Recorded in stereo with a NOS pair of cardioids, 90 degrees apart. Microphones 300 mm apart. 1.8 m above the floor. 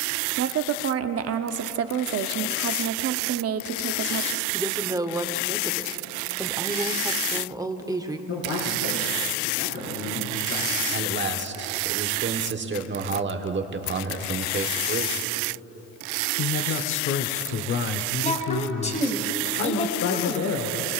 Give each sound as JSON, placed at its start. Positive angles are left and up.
{"t": 0.4, "sound": "a woman speaking", "azimuth_deg": -55, "distance_m": 0.9}
{"t": 4.5, "sound": "a woman speaking", "azimuth_deg": -10, "distance_m": 1.0}
{"t": 8.3, "sound": "a man speaking", "azimuth_deg": 60, "distance_m": 5.5}
{"t": 10.9, "sound": "a man speaking", "azimuth_deg": -40, "distance_m": 1.3}
{"t": 16.4, "sound": "a man speaking", "azimuth_deg": 45, "distance_m": 1.0}
{"t": 18.2, "sound": "a woman speaking", "azimuth_deg": 20, "distance_m": 2.5}
{"t": 19.6, "sound": "a man speaking", "azimuth_deg": 60, "distance_m": 1.4}